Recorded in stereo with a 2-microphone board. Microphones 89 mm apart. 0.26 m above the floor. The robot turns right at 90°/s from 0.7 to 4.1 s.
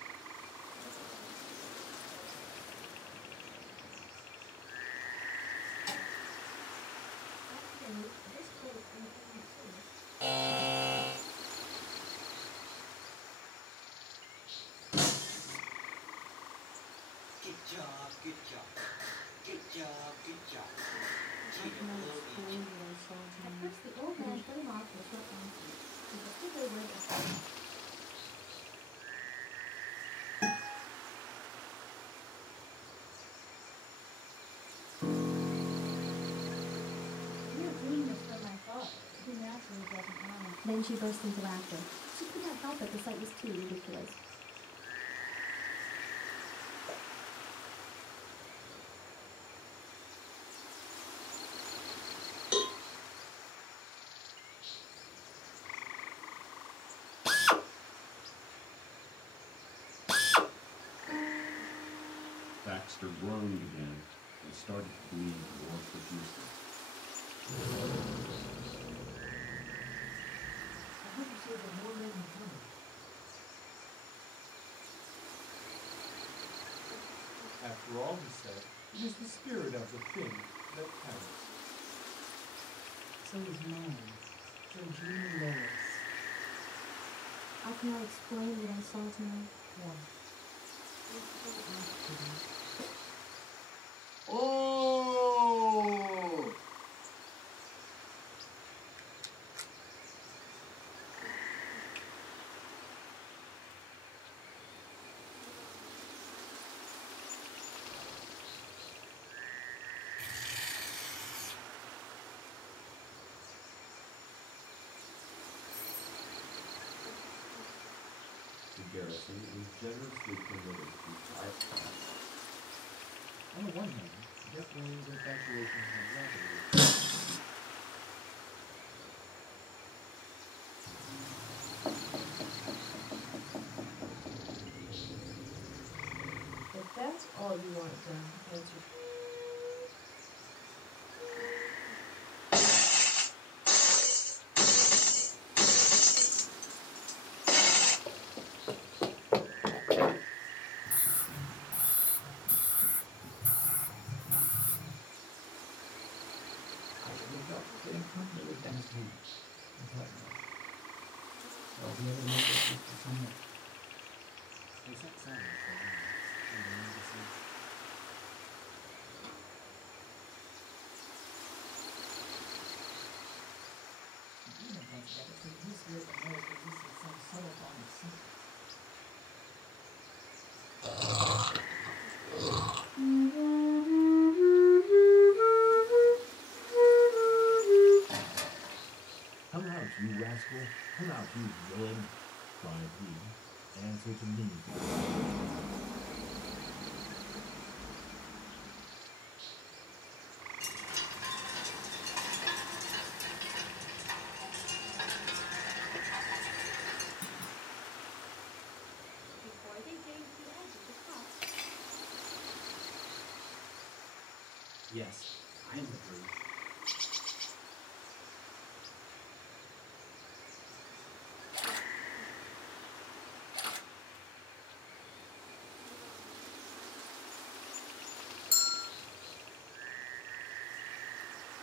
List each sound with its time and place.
5.9 s a snare drum: 40° right (ahead or behind), 2.5 m
7.5 s a woman speaking: 35° right (ahead or behind), 2.5 m
10.2 s a buzzer: 25° right (ahead or behind), 0.5 m
14.9 s breaking glass: 30° right (ahead or behind), 1.4 m
17.4 s singing: 40° right (ahead or behind), 1.5 m
21.6 s a woman speaking: 20° right (ahead or behind), 1.4 m
23.4 s a woman speaking: 55° right (ahead or behind), 2.5 m
27.1 s an explosion: 40° right (ahead or behind), 0.7 m
30.4 s a guitar: 20° right (ahead or behind), 1.6 m
35.0 s a piano: 35° right (ahead or behind), 2 m
37.5 s a woman speaking: 45° right (ahead or behind), 1.4 m
40.6 s a woman speaking: 20° right (ahead or behind), 1.2 m
46.9 s a pop: 65° right (ahead or behind), 3 m
52.5 s a cowbell: 15° right (ahead or behind), 0.7 m
57.2 s a drill: 5° right (ahead or behind), 0.7 m
61.1 s a piano: 40° right (ahead or behind), 2.5 m
62.6 s a man speaking: 10° right (ahead or behind), 1.5 m
67.5 s a whoosh: 65° left (ahead or behind), 0.9 m
71.0 s a man speaking: 50° right (ahead or behind), 2.5 m
77.6 s a man speaking: 30° right (ahead or behind), 1.6 m
83.2 s a woman speaking: centre (ahead or behind), 1.2 m
87.6 s a woman speaking: 40° right (ahead or behind), 1.9 m
89.8 s a woman speaking: 45° right (ahead or behind), 3 m
92.8 s a snare drum: 5° left (ahead or behind), 1.0 m
94.3 s a shout: 10° left (ahead or behind), 1.6 m
99.0 s a rattle: 40° right (ahead or behind), 0.6 m
102.0 s a finger snap: 20° right (ahead or behind), 1.5 m
107.9 s whispering: 60° right (ahead or behind), 3 m
110.2 s tearing paper: 5° left (ahead or behind), 1.6 m
115.7 s a doorbell: 45° right (ahead or behind), 3 m
118.8 s a man speaking: 25° right (ahead or behind), 2.5 m
121.6 s dishes clattering: 65° right (ahead or behind), 2.5 m
123.5 s a man speaking: 50° right (ahead or behind), 2 m
126.7 s breaking glass: 80° right, 0.7 m
130.9 s knocking: 40° right (ahead or behind), 1.0 m
134.0 s a sliding door: 65° right (ahead or behind), 2.5 m
136.7 s a woman speaking: 30° left (ahead or behind), 1.8 m
138.9 s a squeak: 25° right (ahead or behind), 1.8 m
142.5 s breaking glass: 20° left (ahead or behind), 1.2 m
148.1 s running footsteps: 65° left (ahead or behind), 0.6 m; by 150.2 s 15° left (ahead or behind), 1.8 m
150.9 s a scream: 20° right (ahead or behind), 0.9 m
157.0 s a man speaking: 55° right (ahead or behind), 3 m
162.3 s a hiss: 10° left (ahead or behind), 0.7 m
164.8 s a man speaking: 30° right (ahead or behind), 1.2 m
169.2 s a snare drum: 65° right (ahead or behind), 2 m
174.4 s a man speaking: 60° right (ahead or behind), 2.5 m
180.8 s chewing: 70° right (ahead or behind), 1.0 m
183.0 s a flute: 45° left (ahead or behind), 0.9 m
188.1 s crushing: 45° right (ahead or behind), 0.9 m
189.5 s a man speaking: 25° left (ahead or behind), 1.7 m
194.7 s a whoosh: 5° right (ahead or behind), 1.1 m
200.6 s a chime: 35° right (ahead or behind), 1.0 m
207.2 s a clunk: 15° right (ahead or behind), 0.6 m
209.4 s a woman speaking: 10° left (ahead or behind), 1.2 m
211.4 s cutlery clinking: 15° right (ahead or behind), 0.7 m
214.9 s a man speaking: 45° right (ahead or behind), 2.5 m
216.8 s a bird: 15° left (ahead or behind), 0.6 m
221.5 s a camera shutter: 70° right (ahead or behind), 2.5 m
228.5 s a bell: 65° right (ahead or behind), 0.6 m